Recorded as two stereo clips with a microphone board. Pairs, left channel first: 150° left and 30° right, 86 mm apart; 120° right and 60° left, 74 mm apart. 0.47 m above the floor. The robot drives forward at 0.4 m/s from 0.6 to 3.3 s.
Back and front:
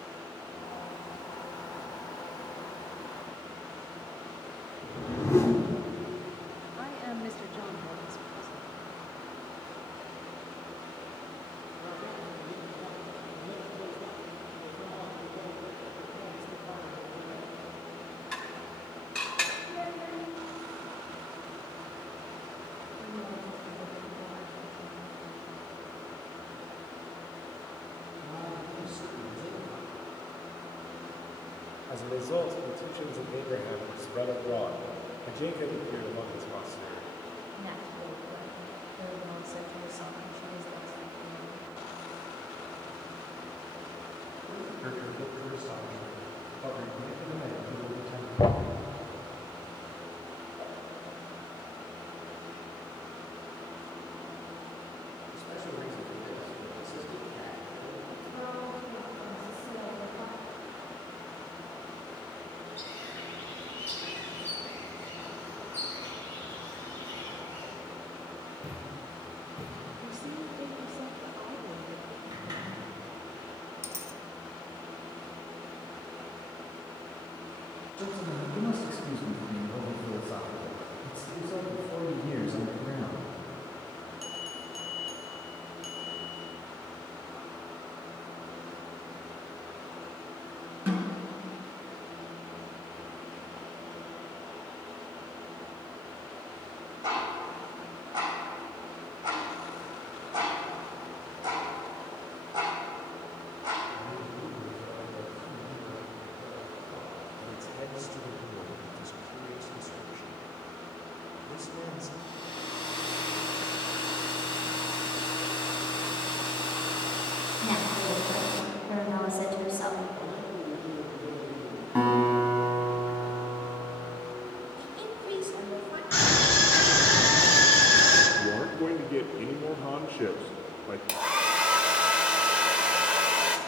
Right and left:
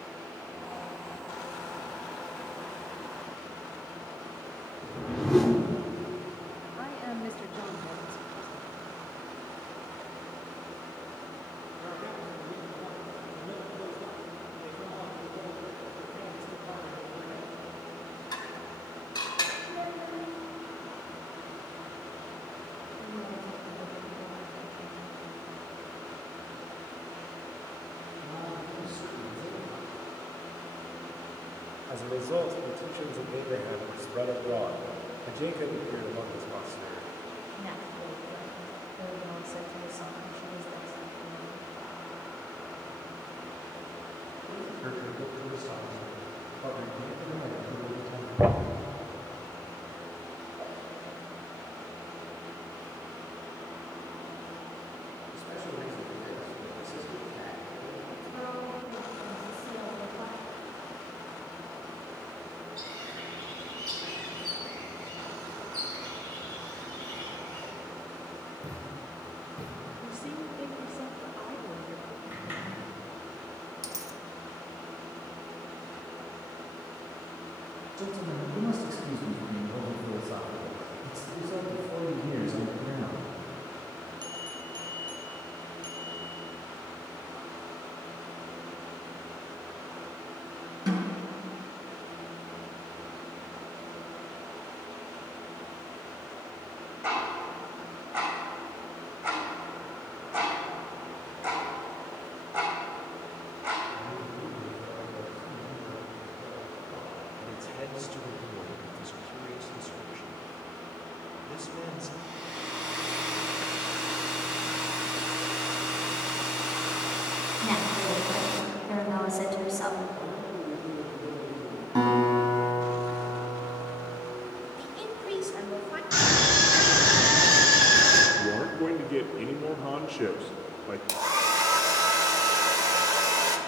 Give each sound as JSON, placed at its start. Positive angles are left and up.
{"t": 4.8, "sound": "a whoosh", "azimuth_deg": 155, "distance_m": 1.2}
{"t": 6.8, "sound": "a woman speaking", "azimuth_deg": -150, "distance_m": 0.9}
{"t": 11.8, "sound": "a man speaking", "azimuth_deg": 115, "distance_m": 5.5}
{"t": 18.3, "sound": "dishes clattering", "azimuth_deg": -130, "distance_m": 2.0}
{"t": 19.6, "sound": "a child speaking", "azimuth_deg": 70, "distance_m": 1.6}
{"t": 23.0, "sound": "a woman speaking", "azimuth_deg": -135, "distance_m": 2.5}
{"t": 28.2, "sound": "a man speaking", "azimuth_deg": 50, "distance_m": 3.5}
{"t": 31.9, "sound": "a man speaking", "azimuth_deg": 105, "distance_m": 1.5}
{"t": 37.6, "sound": "a woman speaking", "azimuth_deg": 15, "distance_m": 2.0}
{"t": 44.5, "sound": "a man speaking", "azimuth_deg": 45, "distance_m": 3.5}
{"t": 48.4, "sound": "a thud", "azimuth_deg": 120, "distance_m": 0.7}
{"t": 50.6, "sound": "a pop", "azimuth_deg": 110, "distance_m": 6.0}
{"t": 55.3, "sound": "a man speaking", "azimuth_deg": 105, "distance_m": 4.5}
{"t": 58.1, "sound": "a woman speaking", "azimuth_deg": 105, "distance_m": 5.5}
{"t": 62.8, "sound": "a bird", "azimuth_deg": 85, "distance_m": 5.5}
{"t": 68.6, "sound": "a thud", "azimuth_deg": 25, "distance_m": 2.5}
{"t": 70.0, "sound": "a woman speaking", "azimuth_deg": -15, "distance_m": 1.0}
{"t": 72.3, "sound": "a sliding door", "azimuth_deg": 0, "distance_m": 1.9}
{"t": 73.8, "sound": "a dropped coin", "azimuth_deg": 30, "distance_m": 0.8}
{"t": 78.0, "sound": "a man speaking", "azimuth_deg": 80, "distance_m": 2.0}
{"t": 84.2, "sound": "a bell", "azimuth_deg": 60, "distance_m": 3.0}
{"t": 90.9, "sound": "a snare drum", "azimuth_deg": 35, "distance_m": 4.5}
{"t": 97.0, "sound": "ticking", "azimuth_deg": 5, "distance_m": 5.5}
{"t": 103.9, "sound": "a man speaking", "azimuth_deg": 100, "distance_m": 5.0}
{"t": 107.4, "sound": "a man speaking", "azimuth_deg": 165, "distance_m": 1.5}
{"t": 112.2, "sound": "a hair dryer", "azimuth_deg": 135, "distance_m": 2.0}
{"t": 117.6, "sound": "a woman speaking", "azimuth_deg": 150, "distance_m": 3.5}
{"t": 120.1, "sound": "a man speaking", "azimuth_deg": 30, "distance_m": 4.5}
{"t": 122.0, "sound": "a guitar", "azimuth_deg": 40, "distance_m": 3.0}
{"t": 124.8, "sound": "a woman speaking", "azimuth_deg": -20, "distance_m": 2.5}
{"t": 126.1, "sound": "a scream", "azimuth_deg": 85, "distance_m": 5.0}
{"t": 128.4, "sound": "a man speaking", "azimuth_deg": 140, "distance_m": 0.8}
{"t": 131.1, "sound": "a hair dryer", "azimuth_deg": 45, "distance_m": 1.1}